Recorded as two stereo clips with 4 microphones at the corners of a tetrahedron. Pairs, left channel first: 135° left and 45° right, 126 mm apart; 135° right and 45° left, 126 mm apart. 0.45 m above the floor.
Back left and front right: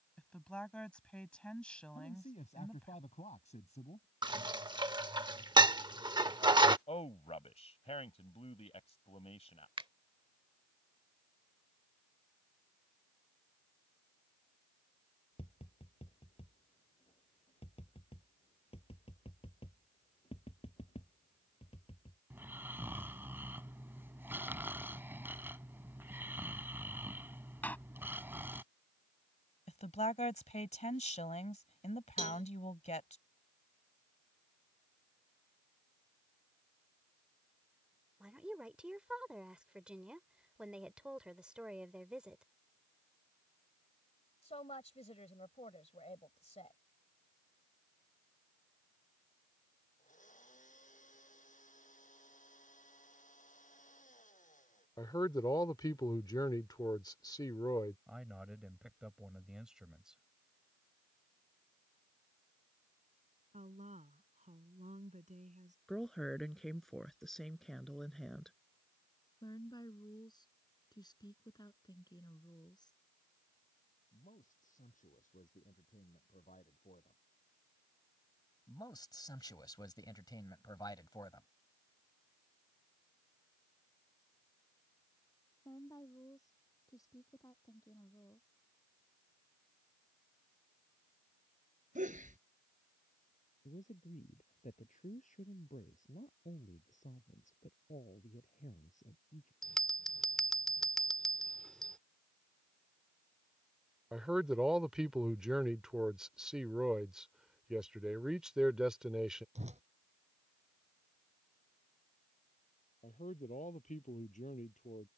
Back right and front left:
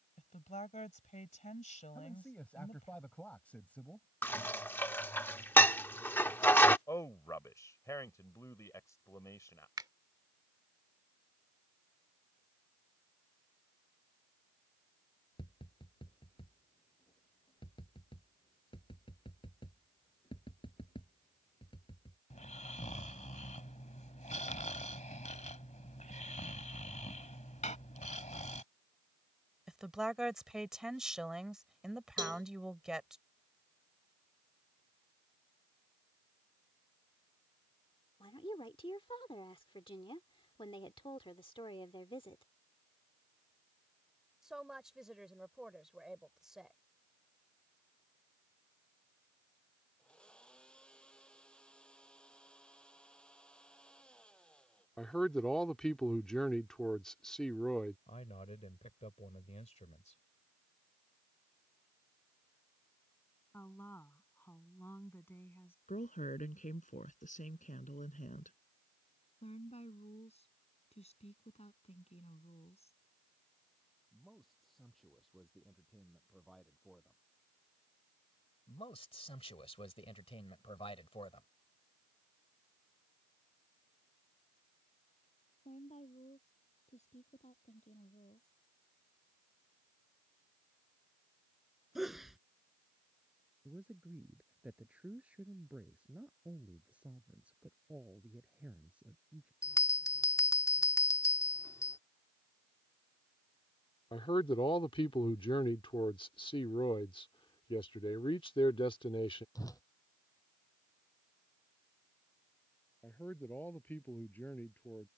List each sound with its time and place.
0.2 s a woman speaking: 145° right
1.9 s a man speaking: 145° left
4.2 s dishes clattering: 65° right
6.9 s a man speaking: 160° left
9.8 s a finger snap: 10° right
15.4 s tapping: 175° left
22.3 s snoring: 120° right
27.6 s a door slam: 150° right
29.7 s a woman speaking: 130° left
32.2 s a cowbell: 10° right
38.2 s a woman speaking: 125° right
44.4 s a woman speaking: 130° left
50.0 s a blender: 140° left
55.0 s a man speaking: 140° left
58.1 s a man speaking: 130° right
63.5 s a woman speaking: 65° right
65.9 s a woman speaking: 140° right
69.4 s a woman speaking: 170° right
74.1 s a man speaking: 135° left
78.7 s a man speaking: 170° right
85.7 s a woman speaking: 160° right
92.0 s a sneeze: 45° right
93.7 s a man speaking: 125° left
99.6 s a bell: 145° right
104.1 s a man speaking: 125° right
109.5 s a whoosh: 75° right
113.0 s a man speaking: 150° left